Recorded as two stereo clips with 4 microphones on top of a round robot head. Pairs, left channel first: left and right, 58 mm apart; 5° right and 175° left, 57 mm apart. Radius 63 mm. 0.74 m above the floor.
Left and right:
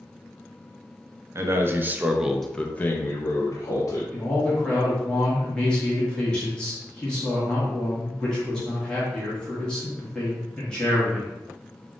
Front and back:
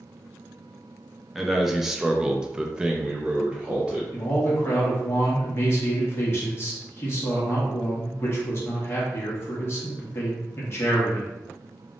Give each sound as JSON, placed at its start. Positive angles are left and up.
{"t": 1.4, "sound": "a man speaking", "azimuth_deg": -100, "distance_m": 0.7}
{"t": 4.1, "sound": "a man speaking", "azimuth_deg": 20, "distance_m": 1.6}